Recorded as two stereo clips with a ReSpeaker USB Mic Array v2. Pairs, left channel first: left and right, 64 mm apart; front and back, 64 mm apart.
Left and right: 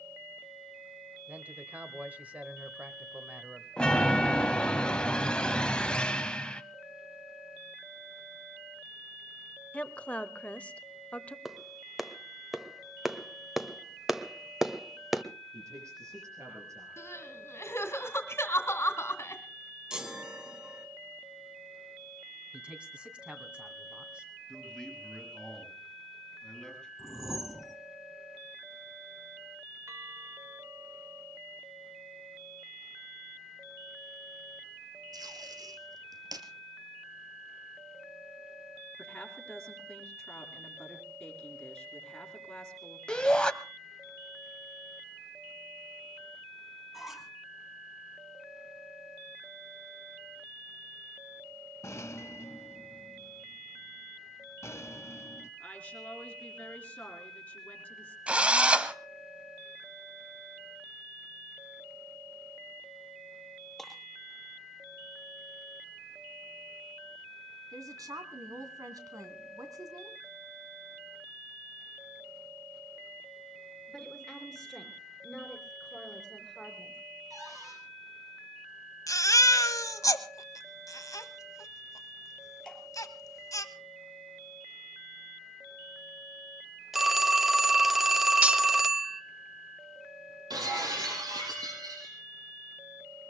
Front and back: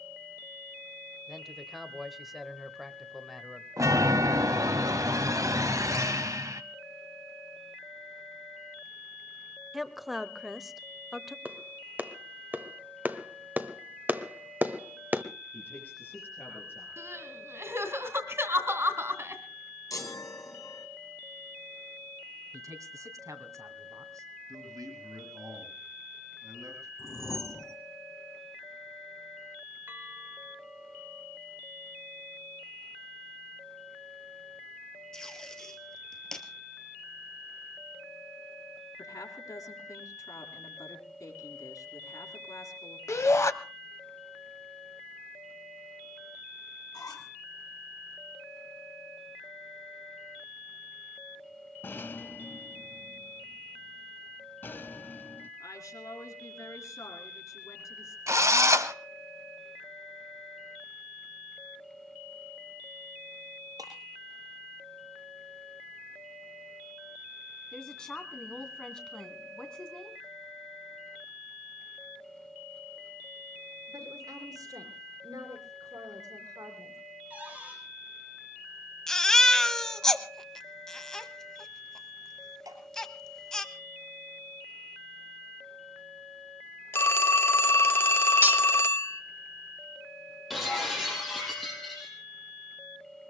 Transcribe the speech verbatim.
Then to the cowboy, she said in her practical matter of... Camp Cloudcrest, October... He takes the six tablets out. Oh, God! He takes the six tablets out of the box. Don't leave her at all. I left her. Put half a dozen cleaned trout in a buttered baking dish with half a glass full of... What? I shall always be very sorry that you went to this... There's a chap in the old French play. What's his name? But it was Adam's strength, not its correlative hardness.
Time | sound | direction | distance
1.3 | a man speaking | 90° right | 1.4 m
3.8 | a chime | 165° left | 0.8 m
9.7 | a woman speaking | 95° left | 0.9 m
11.4 | a clap | 170° right | 1.2 m
15.5 | a man speaking | 55° right | 5.5 m
17.0 | crying | 135° left | 2 m
19.9 | a chime | 15° right | 1.9 m
22.5 | a man speaking | 160° right | 2 m
24.5 | a man speaking | 175° left | 5 m
27.0 | a whoosh | 5° right | 2 m
29.9 | a bell | 130° right | 3 m
35.1 | tape being pulled | 80° right | 1.6 m
39.0 | a woman speaking | 10° left | 5 m
43.1 | a shout | 15° left | 1.5 m
46.9 | a squeak | 5° right | 2.5 m
51.8 | a rattle | 50° left | 0.6 m
55.6 | a woman speaking | 20° left | 3.5 m
58.3 | a drill | 160° right | 1.1 m
63.8 | breaking glass | 175° left | 8 m
67.7 | a woman speaking | 80° right | 2.5 m
73.9 | a woman speaking | 175° left | 4.5 m
77.3 | a cupboard door | 115° right | 7.5 m
79.1 | a baby crying | 80° left | 1.1 m
82.7 | dripping | 175° left | 5 m
86.9 | a phone ringing | 5° right | 0.7 m
88.4 | cutlery clinking | 145° right | 0.6 m
90.5 | breaking glass | 90° right | 7.5 m